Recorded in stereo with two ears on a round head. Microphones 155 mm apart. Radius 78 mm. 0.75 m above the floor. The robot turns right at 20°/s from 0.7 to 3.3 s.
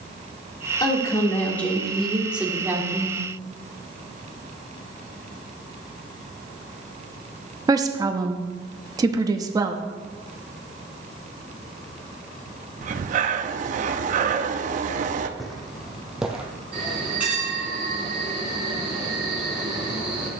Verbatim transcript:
"Oh, come now, J P," said the captain. First problem, to produce wealth.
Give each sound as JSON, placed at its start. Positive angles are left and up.
{"t": 0.8, "sound": "a woman speaking", "azimuth_deg": 155, "distance_m": 1.5}
{"t": 7.7, "sound": "a woman speaking", "side_deg": -20, "distance_m": 0.7}
{"t": 12.8, "sound": "breathing", "side_deg": -45, "distance_m": 0.5}
{"t": 15.4, "sound": "footsteps", "side_deg": 0, "distance_m": 1.5}
{"t": 16.7, "sound": "a bell", "side_deg": -5, "distance_m": 3.5}